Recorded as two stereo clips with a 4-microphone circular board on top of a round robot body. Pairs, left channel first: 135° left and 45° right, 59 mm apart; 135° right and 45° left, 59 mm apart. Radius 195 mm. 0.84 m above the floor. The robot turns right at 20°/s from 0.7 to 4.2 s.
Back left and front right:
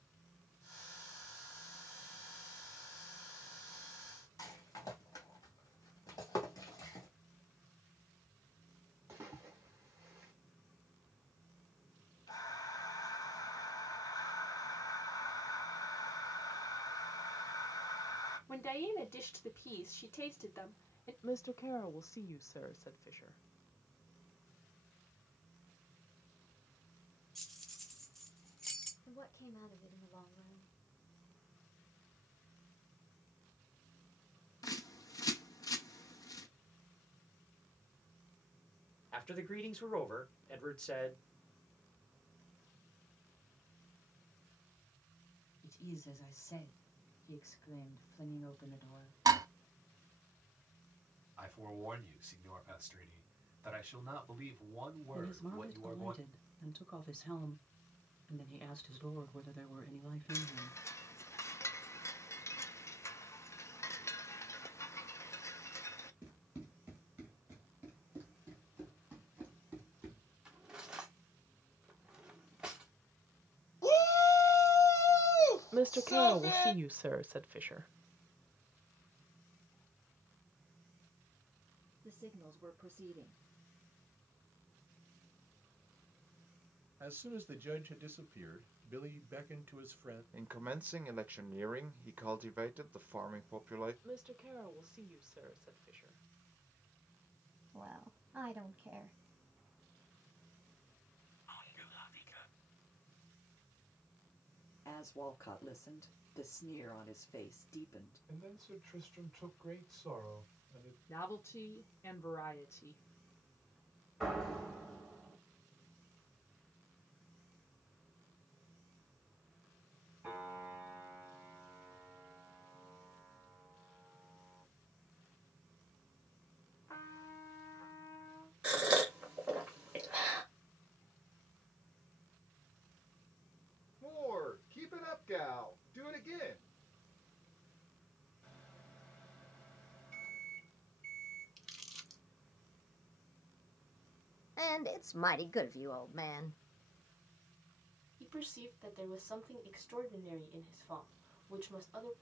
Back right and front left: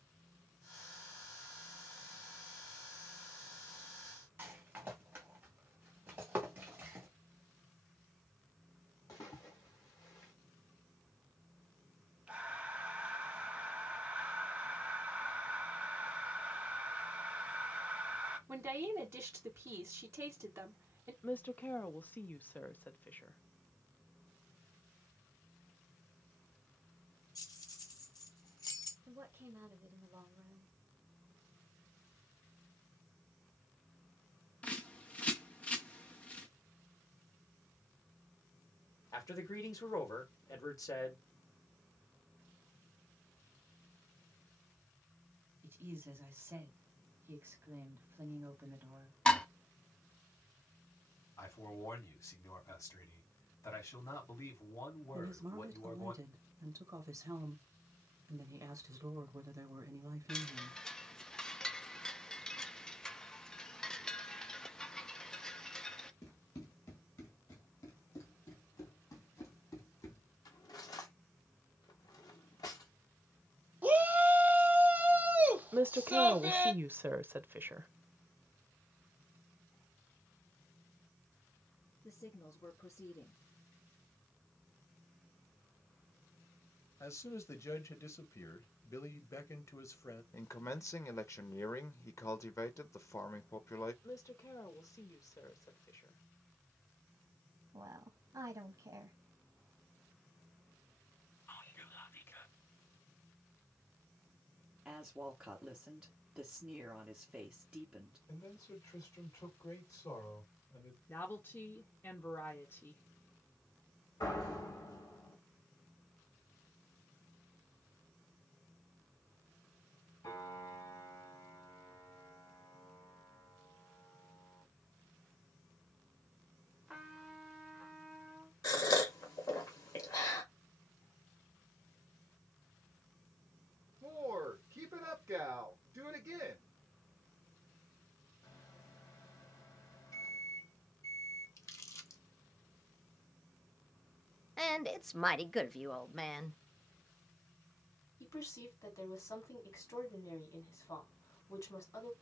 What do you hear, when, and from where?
4.4 s a rattle: 105° left, 0.8 m
9.1 s a splash: 100° right, 0.6 m
12.3 s breathing: 115° left, 0.6 m
18.5 s a woman speaking: 90° left, 1.6 m
21.2 s a woman speaking: 165° left, 0.7 m
27.4 s keys jangling: 140° right, 0.9 m
29.1 s a woman speaking: 100° left, 1.7 m
34.6 s a bird: 160° left, 0.6 m
39.1 s a man speaking: 150° right, 1.5 m
45.6 s a woman speaking: 100° left, 1.9 m
49.2 s dishes clattering: 60° right, 0.7 m
51.4 s a man speaking: 115° right, 3 m
55.1 s a woman speaking: 60° left, 1.5 m
60.3 s a chime: 150° left, 0.7 m
66.2 s running footsteps: 105° right, 1.0 m; by 70.3 s 110° right, 3 m
70.5 s cutlery clinking: 120° right, 0.8 m
73.8 s a shout: 110° left, 1.2 m
75.7 s a woman speaking: 10° left, 0.7 m
82.0 s a woman speaking: 100° right, 1.9 m
87.0 s a man speaking: 100° right, 1.1 m
90.3 s a man speaking: 105° right, 1.0 m
94.0 s a woman speaking: 120° right, 1.4 m
97.7 s a woman speaking: 35° left, 0.9 m
101.5 s whispering: straight behind, 0.9 m
104.8 s a woman speaking: 115° left, 1.2 m
108.3 s a man speaking: 130° right, 3 m
111.1 s a woman speaking: straight behind, 1.0 m
114.2 s a door slam: 130° right, 2.5 m
120.2 s a piano: 115° right, 2 m
126.9 s a trumpet: 125° left, 1.4 m
128.6 s a gasp: 120° right, 1.7 m
134.0 s a woman speaking: 75° left, 1.6 m
138.4 s a microwave: 150° right, 1.7 m
141.6 s crumpling: 140° right, 1.4 m
144.6 s a woman speaking: 140° left, 0.6 m
148.2 s a woman speaking: 115° right, 3 m